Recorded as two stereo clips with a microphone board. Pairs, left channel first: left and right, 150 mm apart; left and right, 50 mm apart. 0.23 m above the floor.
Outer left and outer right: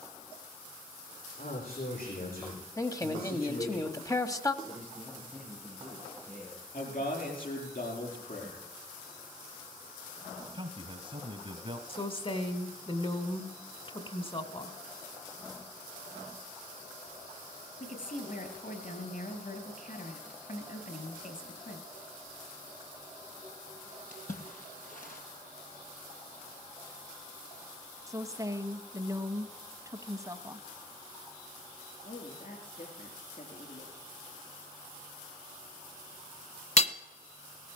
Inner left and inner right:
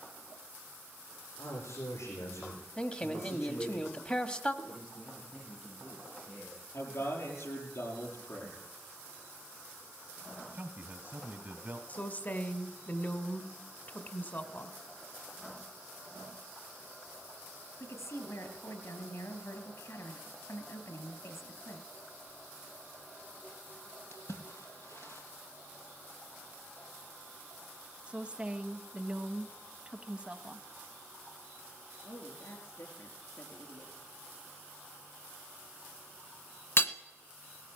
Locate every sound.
1.4 s a man speaking: 80° left, 9 m; by 3.8 s 75° left (ahead or behind), 10 m
2.8 s a man speaking: 25° left (ahead or behind), 1.6 m
4.6 s a man speaking: 10° left (ahead or behind), 8 m
6.7 s a man speaking: 70° left (ahead or behind), 7 m
10.5 s a man speaking: 35° right (ahead or behind), 1.6 m
11.9 s a woman speaking: 35° left (ahead or behind), 1.8 m
17.8 s a woman speaking: 70° left (ahead or behind), 3.5 m
24.1 s a splash: 65° left (ahead or behind), 2.5 m
28.1 s a woman speaking: 20° right (ahead or behind), 1.4 m
32.0 s a woman speaking: 65° left (ahead or behind), 4 m
36.8 s hammering: 50° left (ahead or behind), 0.8 m